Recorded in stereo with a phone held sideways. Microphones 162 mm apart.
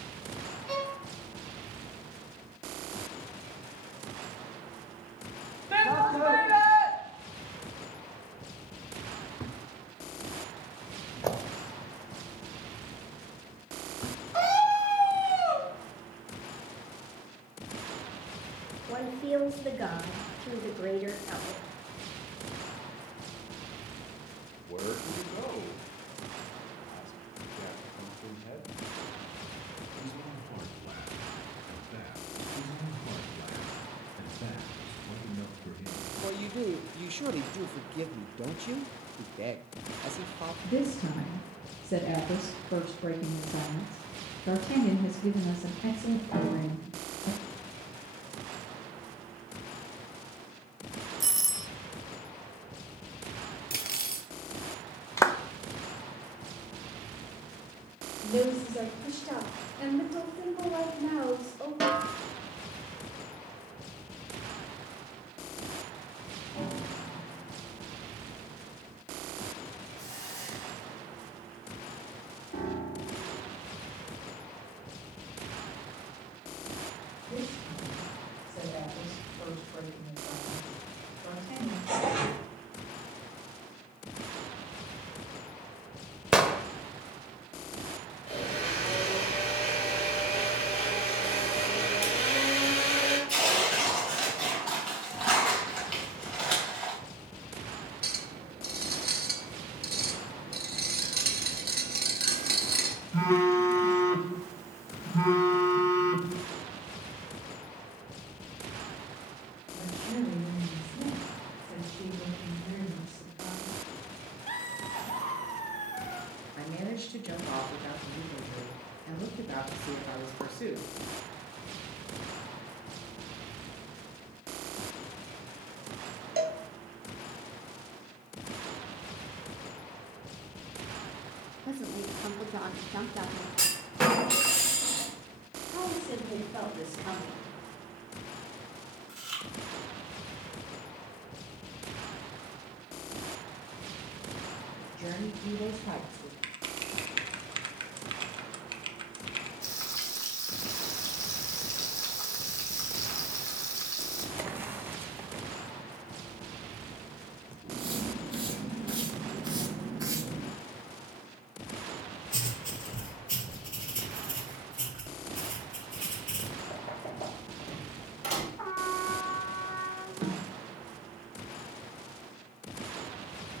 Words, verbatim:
One feels the God through the greater outlet. Where do we go? Asked Jack from his head. His own heart laughed, and that, his own heart laughed, and that was quite enough for him. Well, you do, you surely do forgive me, don't you? He begged, as he fought. This time, said Athos, first breaking the silence, D'Artagnan has given us an excellent program. Noses are pushed up, and little thimble-like mouths open. This time, said Athos, first breaking the silence, D'Artagnan. To jump off without any injury, and looked about to see if I was pursued. Presently, Uncle John jumped up and Paul simply felt this coming. Journey through those heights with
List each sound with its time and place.
0.7 s a violin: centre (ahead or behind), 5 m
5.7 s a shout: 15° right (ahead or behind), 2 m
9.4 s a thud: 20° left (ahead or behind), 1.0 m
14.3 s a scream: 15° left (ahead or behind), 6 m
18.9 s a woman speaking: centre (ahead or behind), 1.4 m
24.6 s a man speaking: 45° left (ahead or behind), 1.2 m
30.0 s a man speaking: 80° right, 1.3 m
32.5 s a man speaking: 65° left (ahead or behind), 1.3 m
36.2 s a man speaking: 40° right (ahead or behind), 0.5 m
40.6 s a woman speaking: 70° left (ahead or behind), 1.0 m
46.3 s a piano: 25° left (ahead or behind), 4 m
51.2 s a doorbell: centre (ahead or behind), 0.8 m
53.7 s cutlery clinking: 70° left (ahead or behind), 1.2 m
55.2 s a clap: 15° left (ahead or behind), 0.7 m
58.2 s a woman speaking: 15° right (ahead or behind), 3 m
61.8 s a snare drum: centre (ahead or behind), 4.5 m
66.5 s a piano: 35° left (ahead or behind), 3.5 m
70.0 s a hiss: 20° left (ahead or behind), 2.5 m
72.5 s a piano: 85° left, 1.9 m
77.2 s a woman speaking: 10° left (ahead or behind), 5.5 m
81.9 s tearing paper: 5° right (ahead or behind), 4.5 m
86.3 s an explosion: 5° right (ahead or behind), 1.1 m
88.3 s a blender: 40° left (ahead or behind), 3 m
93.3 s tearing paper: 5° left (ahead or behind), 4 m
98.0 s a clink: 75° right (ahead or behind), 1.2 m
103.1 s a phone buzzing: 15° left (ahead or behind), 1.1 m
109.7 s a woman speaking: 25° left (ahead or behind), 3 m
114.5 s laughter: 50° left (ahead or behind), 0.8 m
116.6 s a man speaking: 75° left (ahead or behind), 2.0 m
120.4 s a pop: 15° right (ahead or behind), 0.9 m
126.4 s a cowbell: 75° right (ahead or behind), 0.8 m
131.6 s a woman speaking: 25° right (ahead or behind), 1.8 m
133.6 s a clunk: 5° left (ahead or behind), 2.5 m
135.7 s a woman speaking: 10° right (ahead or behind), 4 m
139.1 s chewing: centre (ahead or behind), 4.5 m
144.8 s a woman speaking: 55° left (ahead or behind), 1.1 m
146.4 s typing on a keyboard: 30° right (ahead or behind), 0.7 m
149.6 s frying: 15° left (ahead or behind), 1.5 m
154.3 s an explosion: 10° right (ahead or behind), 0.9 m
157.6 s footsteps: 35° right (ahead or behind), 2 m; by 160.5 s 15° right (ahead or behind), 1.2 m
162.3 s writing: 55° left (ahead or behind), 2.5 m
166.7 s knocking: 45° left (ahead or behind), 3 m
168.6 s a trumpet: 20° left (ahead or behind), 1.2 m
170.2 s a snare drum: 40° right (ahead or behind), 1.1 m